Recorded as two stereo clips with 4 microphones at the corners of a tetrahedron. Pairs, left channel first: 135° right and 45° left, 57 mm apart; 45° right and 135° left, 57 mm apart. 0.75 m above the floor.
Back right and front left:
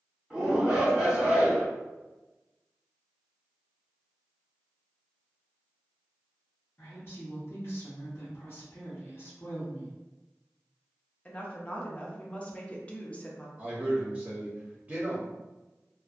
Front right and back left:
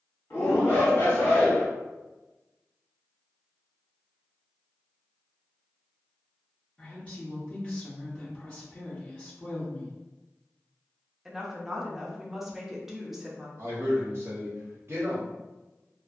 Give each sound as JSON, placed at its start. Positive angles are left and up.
{"t": 0.3, "sound": "a shout", "azimuth_deg": -25, "distance_m": 1.9}
{"t": 6.8, "sound": "a woman speaking", "azimuth_deg": -100, "distance_m": 0.7}
{"t": 11.2, "sound": "a woman speaking", "azimuth_deg": -150, "distance_m": 0.5}
{"t": 13.6, "sound": "a man speaking", "azimuth_deg": 105, "distance_m": 0.7}